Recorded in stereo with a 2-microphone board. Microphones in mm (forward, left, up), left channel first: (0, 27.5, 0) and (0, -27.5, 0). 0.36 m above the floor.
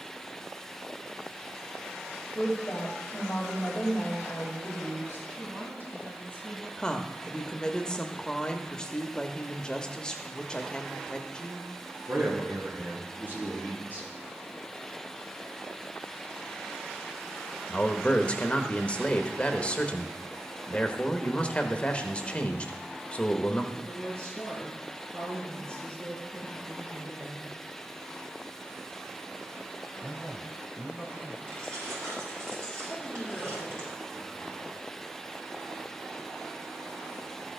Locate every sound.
2.4 s a woman speaking: 35° left (ahead or behind), 1.8 m
5.3 s a woman speaking: 40° right (ahead or behind), 3 m
6.8 s a woman speaking: 15° left (ahead or behind), 0.8 m
12.1 s a man speaking: 35° right (ahead or behind), 4.5 m
17.7 s a man speaking: 25° left (ahead or behind), 0.9 m
23.7 s a woman speaking: 55° right (ahead or behind), 5 m
30.0 s a man speaking: 10° left (ahead or behind), 1.2 m
31.5 s keys jangling: 65° right (ahead or behind), 5 m
32.9 s a man speaking: 5° right (ahead or behind), 5 m